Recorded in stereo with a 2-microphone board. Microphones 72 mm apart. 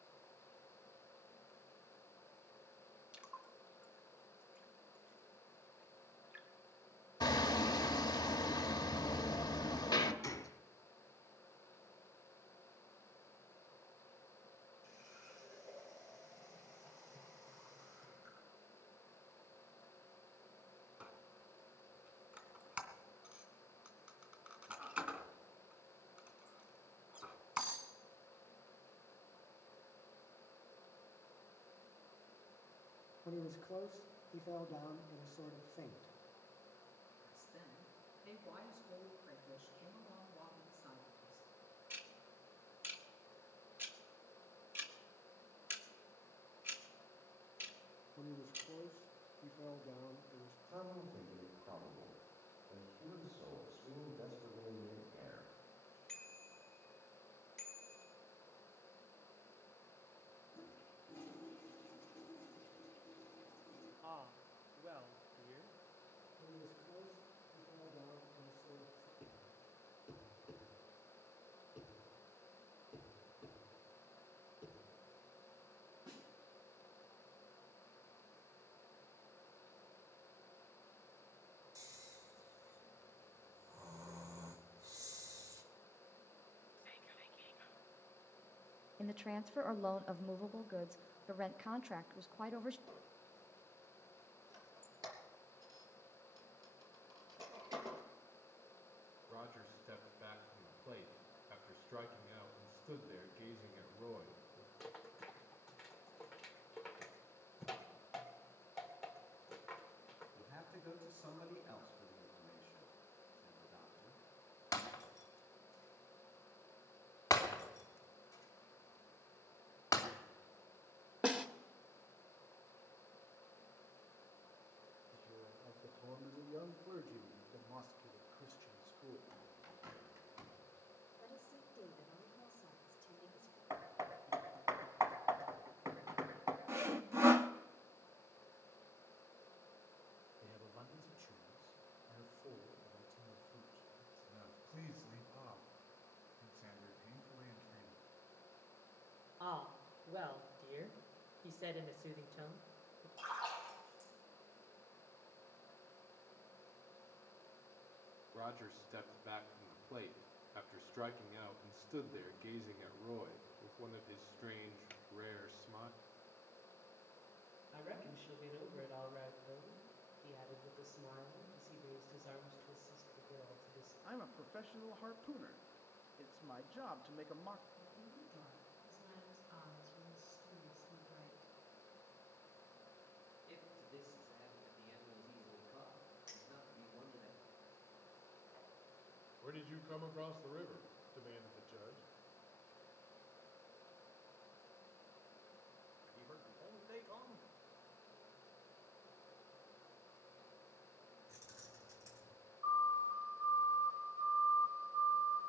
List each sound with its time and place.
3.1 s a splash: 20° right (ahead or behind), 1.4 m
7.2 s hammering: 85° left, 1.1 m
10.2 s a gunshot: 60° left (ahead or behind), 0.9 m
14.8 s a running tap: 45° right (ahead or behind), 7 m
21.0 s a squeak: 20° right (ahead or behind), 2.5 m
27.6 s cutlery clinking: 70° right (ahead or behind), 8.5 m
33.2 s a man speaking: 50° left (ahead or behind), 1.4 m
37.2 s a woman speaking: 25° right (ahead or behind), 6 m
41.9 s ticking: 30° right (ahead or behind), 1.4 m
48.2 s a man speaking: 30° left (ahead or behind), 1.0 m
50.7 s a man speaking: 50° right (ahead or behind), 3 m
56.1 s a bicycle bell: 5° left (ahead or behind), 3.5 m
60.5 s a toilet flushing: 30° left (ahead or behind), 1.7 m
64.0 s a woman speaking: 35° right (ahead or behind), 0.9 m
66.4 s a man speaking: 50° right (ahead or behind), 6.5 m
69.2 s a thud: 20° right (ahead or behind), 8 m
76.1 s a snare drum: 80° right, 7 m
81.8 s snoring: 55° right (ahead or behind), 1.8 m
86.8 s whispering: 20° left (ahead or behind), 0.7 m
89.0 s a woman speaking: 10° right (ahead or behind), 0.7 m
92.9 s a squeak: 65° right (ahead or behind), 3.5 m
99.3 s a man speaking: 40° right (ahead or behind), 2 m
104.8 s a rattle: 5° left (ahead or behind), 2.5 m
110.3 s a man speaking: 25° right (ahead or behind), 3.5 m
114.7 s breaking glass: 50° left (ahead or behind), 2.5 m
121.2 s a snare drum: 15° right (ahead or behind), 1.2 m
125.1 s a man speaking: 70° right (ahead or behind), 2.0 m
129.3 s a bird: 55° right (ahead or behind), 4.5 m
131.2 s a woman speaking: 20° left (ahead or behind), 2 m
133.7 s hammering: 55° right (ahead or behind), 1.3 m
136.7 s sawing: 40° right (ahead or behind), 0.8 m
140.4 s a man speaking: 40° right (ahead or behind), 2 m
144.2 s a man speaking: 25° right (ahead or behind), 3 m
149.4 s a woman speaking: 60° right (ahead or behind), 1.8 m
153.2 s a splash: 85° right, 8.5 m
158.3 s a man speaking: 55° right (ahead or behind), 1.4 m
164.9 s a drawer: 20° left (ahead or behind), 0.9 m
167.7 s a woman speaking: 55° right (ahead or behind), 8.5 m
174.0 s a man speaking: 5° right (ahead or behind), 0.8 m
177.8 s a woman speaking: 50° right (ahead or behind), 8 m
183.5 s a man speaking: 80° right, 9.5 m
186.3 s a clink: 85° right, 6.5 m
189.4 s a man speaking: 10° right (ahead or behind), 2.5 m
196.1 s a man speaking: 45° right (ahead or behind), 2 m
201.3 s keys jangling: 45° right (ahead or behind), 3.5 m
202.6 s a siren: 70° right (ahead or behind), 7 m; by 205.4 s 60° right (ahead or behind), 6.5 m